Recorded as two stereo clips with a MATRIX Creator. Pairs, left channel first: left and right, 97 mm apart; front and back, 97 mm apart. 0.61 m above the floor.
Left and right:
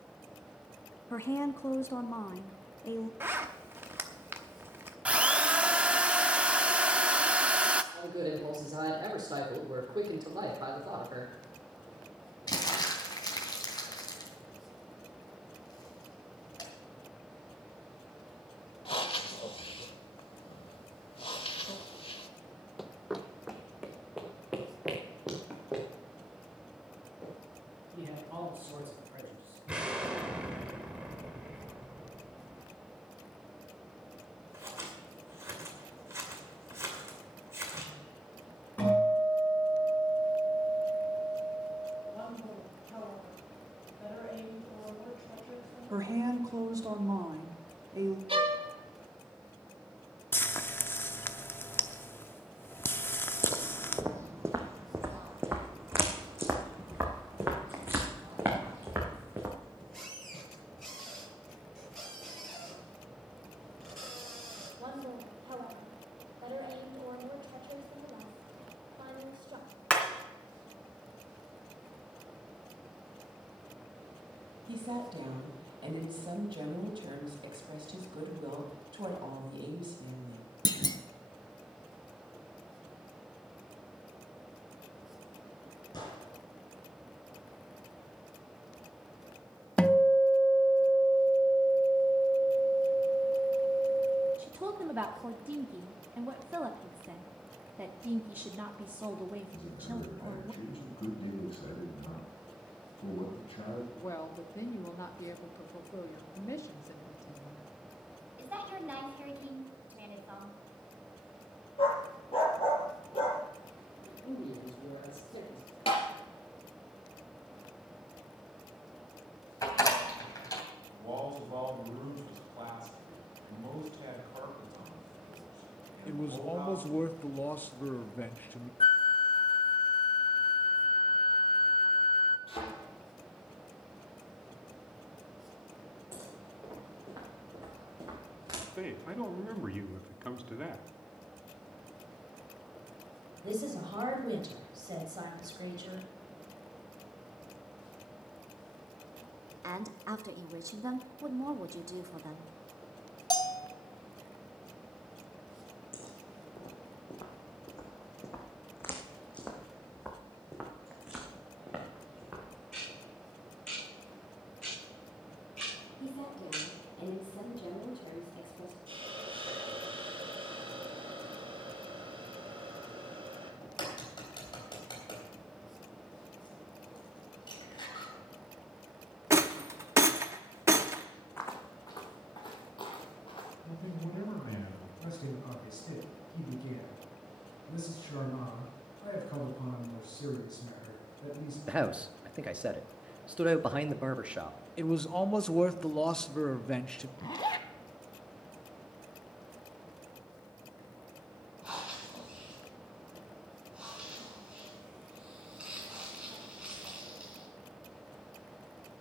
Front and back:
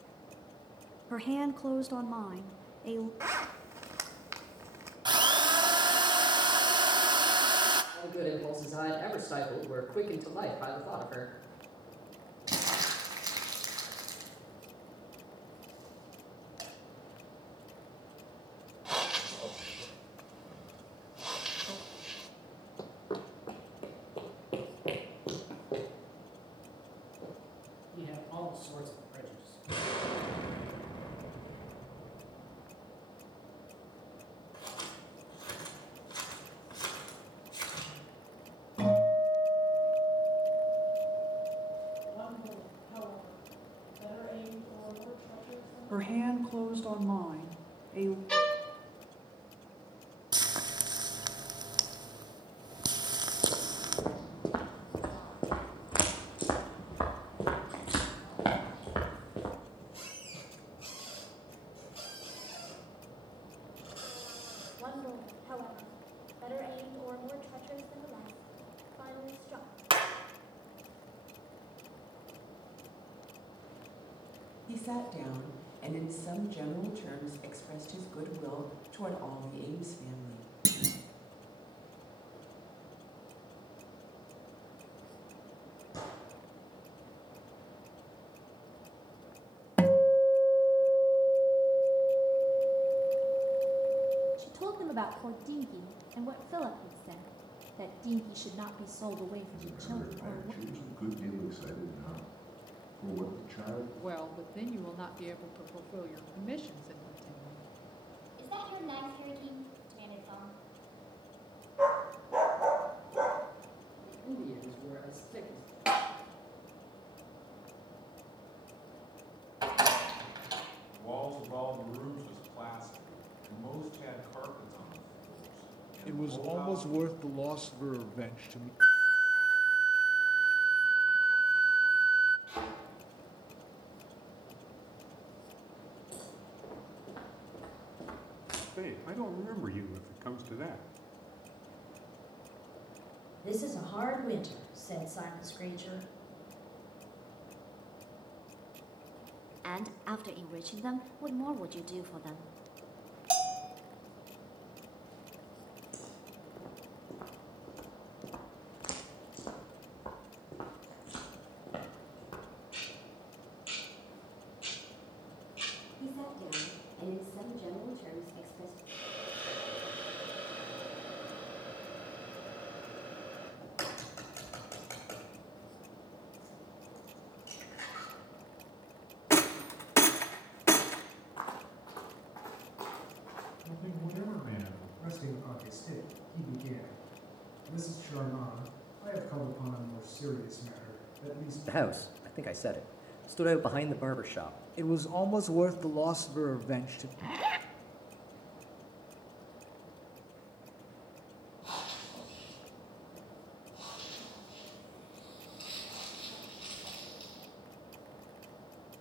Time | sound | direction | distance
1.1 | a woman speaking | 85° left | 0.8 m
3.2 | a zipper | 140° right | 0.9 m
5.0 | a drill | 165° right | 0.6 m
7.9 | a man speaking | 60° right | 2.5 m
12.5 | crumpling | 130° left | 2.5 m
18.9 | breathing | 95° left | 1.0 m
22.8 | running footsteps | 5° right | 0.7 m
27.9 | a man speaking | 20° right | 5.5 m
29.7 | an explosion | 10° right | 2.0 m
34.5 | scissors | 30° right | 2.5 m
38.8 | a guitar | 20° left | 8 m
42.1 | a woman speaking | 5° left | 3.5 m
45.9 | a woman speaking | 115° right | 1.5 m
48.3 | a violin | 80° right | 3 m
50.3 | frying | 150° left | 0.5 m
53.4 | footsteps | 35° right | 1.2 m
59.6 | a squeak | 5° left | 8 m
64.8 | a woman speaking | 110° right | 2.5 m
69.9 | hammering | 170° left | 3 m
74.7 | a woman speaking | 60° right | 4 m
80.7 | a clunk | 130° left | 0.7 m
85.9 | a gunshot | 45° left | 4.5 m
89.8 | a guitar | 30° left | 0.5 m
94.4 | a woman speaking | 150° right | 0.8 m
99.5 | a man speaking | 85° left | 5.5 m
104.0 | a woman speaking | 75° left | 1.1 m
108.4 | a woman speaking | 165° right | 3 m
111.8 | a dog barking | 95° left | 5 m
114.0 | a man speaking | 80° left | 7 m
115.9 | tapping | 100° left | 3.5 m
119.6 | a door slam | 140° left | 3 m
120.9 | a man speaking | 50° right | 4.5 m
126.1 | a man speaking | 65° left | 0.6 m
128.8 | a flute | 90° left | 0.6 m
132.5 | a thud | 100° left | 5 m
136.1 | footsteps | 30° right | 6 m
138.8 | a man speaking | 160° right | 1.3 m
143.4 | a woman speaking | 50° right | 3.5 m
149.6 | a woman speaking | 110° right | 0.8 m
153.3 | a bell | 105° left | 0.7 m
155.9 | footsteps | 80° left | 2.5 m
162.7 | ticking | 5° left | 8 m
166.0 | a woman speaking | 60° left | 6.5 m
168.9 | a hiss | 70° right | 2 m
173.6 | a crack | 60° left | 4 m
179.3 | a rattle | 45° right | 0.7 m
181.4 | footsteps | 25° left | 2 m
183.7 | a man speaking | 40° left | 3.5 m
185.0 | a man speaking | 50° left | 5.5 m
191.7 | a man speaking | 25° right | 0.7 m
194.8 | a man speaking | 15° left | 0.6 m
197.2 | a zipper | 105° left | 0.7 m
201.6 | breathing | 10° right | 4 m